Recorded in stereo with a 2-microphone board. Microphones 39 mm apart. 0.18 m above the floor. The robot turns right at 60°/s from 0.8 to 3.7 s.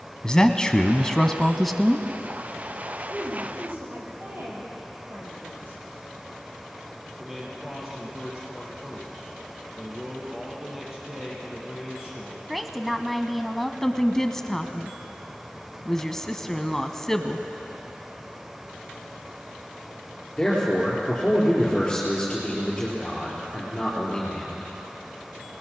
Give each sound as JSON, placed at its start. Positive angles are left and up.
{"t": 0.2, "sound": "a man speaking", "side_deg": 20, "distance_m": 1.1}
{"t": 3.1, "sound": "a woman speaking", "azimuth_deg": -155, "distance_m": 5.5}
{"t": 7.2, "sound": "a man speaking", "side_deg": -15, "distance_m": 7.0}
{"t": 12.5, "sound": "a woman speaking", "side_deg": 0, "distance_m": 1.0}
{"t": 13.8, "sound": "a woman speaking", "side_deg": 10, "distance_m": 1.1}
{"t": 20.4, "sound": "a man speaking", "side_deg": 20, "distance_m": 4.5}